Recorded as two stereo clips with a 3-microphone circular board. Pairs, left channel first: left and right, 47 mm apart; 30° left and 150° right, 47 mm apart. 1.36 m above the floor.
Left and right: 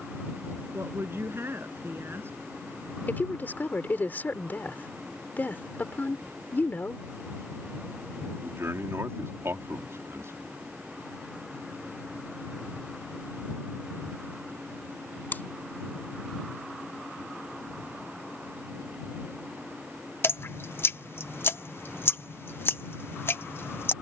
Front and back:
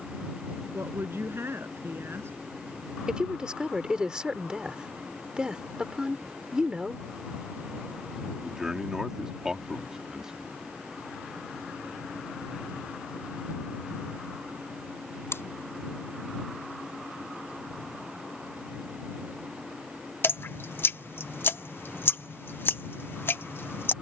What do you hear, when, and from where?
0.7 s a woman speaking: 120° right
3.1 s a woman speaking: 140° left
8.4 s a man speaking: 70° right
15.3 s chewing: 45° left
20.2 s dripping: 60° left